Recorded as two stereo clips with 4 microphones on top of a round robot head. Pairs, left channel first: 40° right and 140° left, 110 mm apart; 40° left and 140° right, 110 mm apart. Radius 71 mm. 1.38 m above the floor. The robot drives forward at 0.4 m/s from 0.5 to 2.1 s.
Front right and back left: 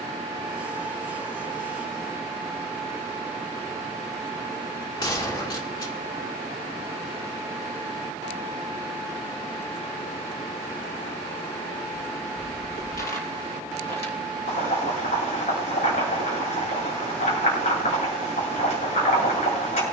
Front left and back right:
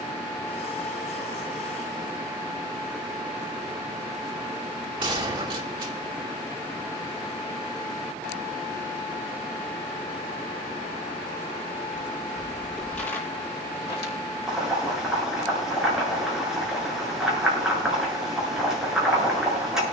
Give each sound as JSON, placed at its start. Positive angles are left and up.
{"t": 5.0, "sound": "a gunshot", "azimuth_deg": -90, "distance_m": 2.0}
{"t": 11.9, "sound": "footsteps", "azimuth_deg": -75, "distance_m": 2.5}
{"t": 14.5, "sound": "boiling", "azimuth_deg": -55, "distance_m": 7.5}